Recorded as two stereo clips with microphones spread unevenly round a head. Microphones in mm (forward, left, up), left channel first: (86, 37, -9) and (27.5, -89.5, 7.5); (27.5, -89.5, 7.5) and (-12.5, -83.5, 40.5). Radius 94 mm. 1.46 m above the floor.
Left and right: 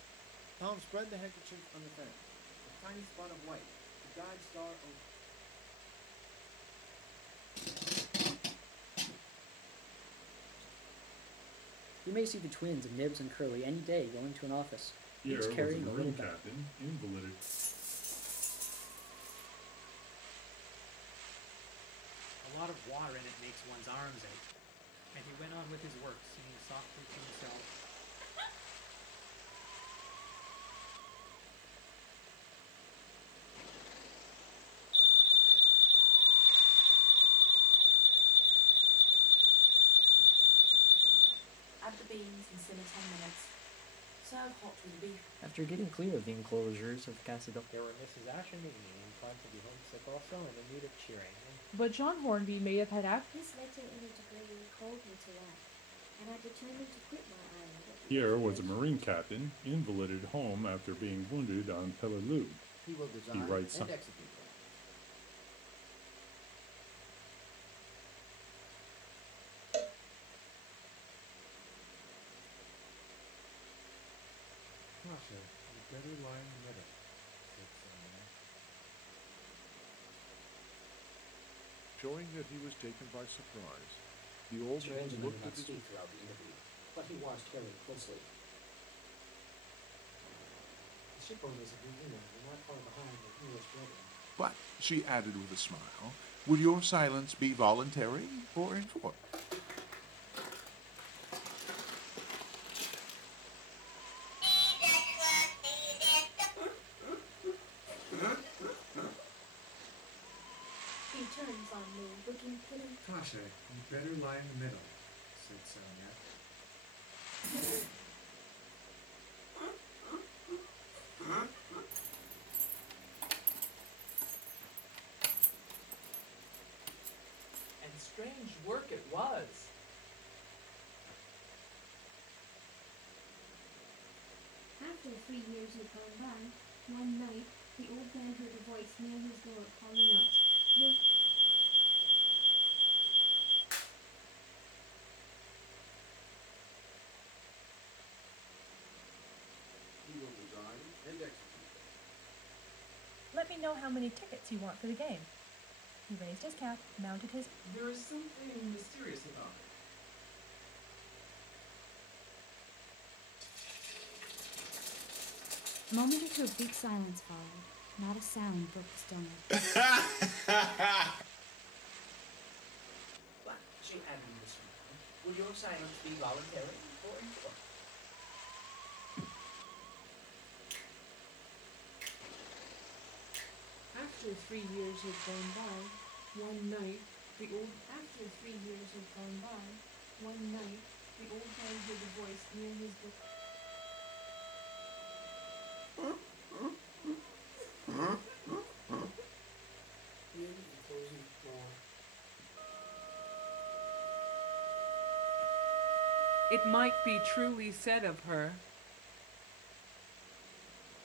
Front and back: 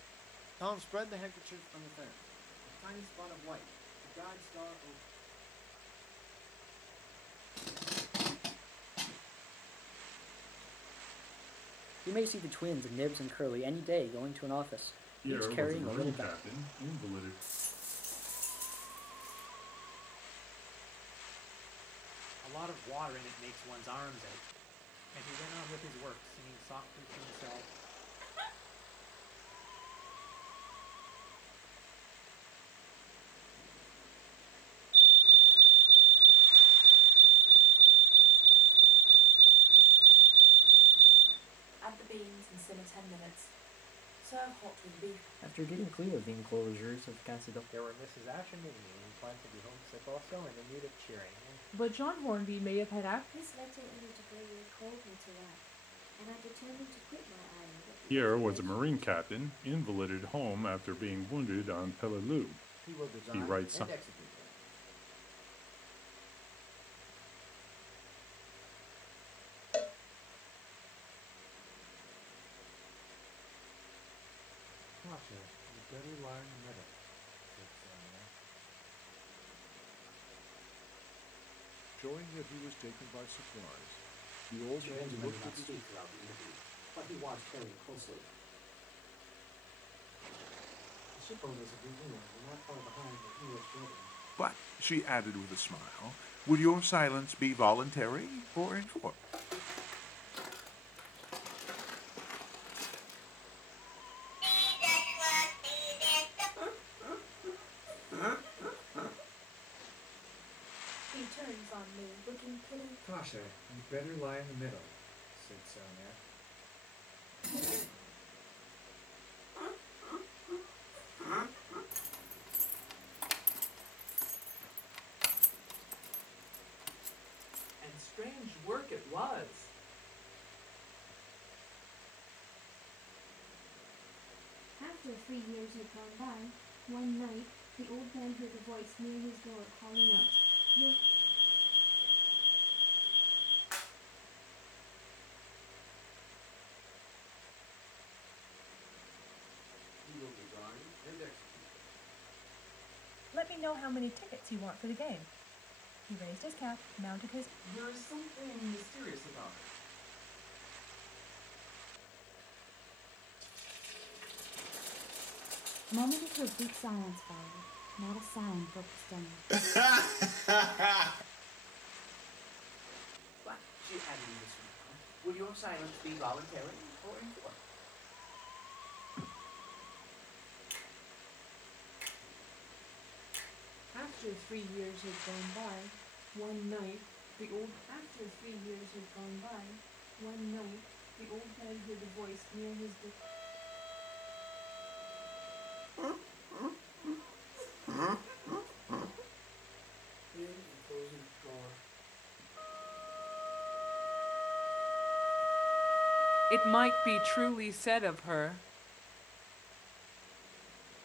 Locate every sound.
0.6 s a man speaking: 125° right, 0.6 m; by 5.0 s 160° left, 3 m
7.6 s tape being pulled: 115° left, 2.5 m
12.1 s a man speaking: 160° right, 0.7 m
15.2 s a man speaking: straight behind, 3.5 m
17.4 s a rattle: 145° left, 2.5 m
22.4 s a man speaking: 100° left, 1.2 m
28.2 s a giggle: 175° left, 3.5 m
34.9 s a fire alarm: 130° left, 2.5 m
41.8 s a woman speaking: 155° left, 5 m
45.4 s a man speaking: 20° right, 0.6 m
47.7 s a man speaking: 125° left, 0.9 m
51.7 s a woman speaking: 20° left, 0.6 m
53.3 s a woman speaking: 160° left, 3 m
58.1 s a man speaking: 165° right, 0.5 m
62.9 s a man speaking: 130° left, 1.3 m
69.7 s a cowbell: 70° right, 1.0 m
75.0 s a man speaking: 110° left, 0.9 m
82.0 s a man speaking: 10° right, 0.5 m
84.8 s a man speaking: 135° left, 6 m
91.2 s a man speaking: 115° left, 4.5 m
94.4 s a man speaking: 70° right, 0.6 m
99.2 s footsteps: 160° left, 2.5 m; by 103.3 s 70° left, 1.7 m
104.4 s singing: 125° left, 1.5 m
106.6 s laughter: 120° left, 2.5 m
111.1 s a woman speaking: 155° left, 4.5 m
113.0 s a man speaking: 65° left, 3.5 m
117.3 s a zipper: 175° left, 0.8 m
119.5 s laughter: 130° left, 6.5 m
121.9 s keys jangling: 155° right, 0.8 m
127.8 s a woman speaking: 130° left, 6 m
134.8 s a woman speaking: 175° left, 3.5 m
139.9 s a fire alarm: 135° left, 6 m
143.7 s a clap: 100° left, 1.6 m
150.1 s a man speaking: 155° left, 4.5 m
153.3 s a woman speaking: 45° right, 1.3 m
157.6 s a woman speaking: 70° left, 3.5 m
163.4 s frying: 130° left, 5 m
165.9 s a woman speaking: 50° left, 0.7 m
169.5 s laughter: 150° left, 0.5 m
173.4 s a man speaking: 130° left, 6.5 m
179.2 s a thud: straight behind, 4 m
180.7 s a finger snap: 165° right, 1.1 m
183.9 s a woman speaking: 115° left, 3 m
187.9 s a woman speaking: 170° left, 5 m
193.2 s a trumpet: 150° left, 1.1 m
196.0 s laughter: 170° left, 0.8 m
200.3 s a drawer: 125° left, 1.8 m
202.6 s a flute: 120° right, 0.6 m
206.5 s a woman speaking: 115° right, 0.5 m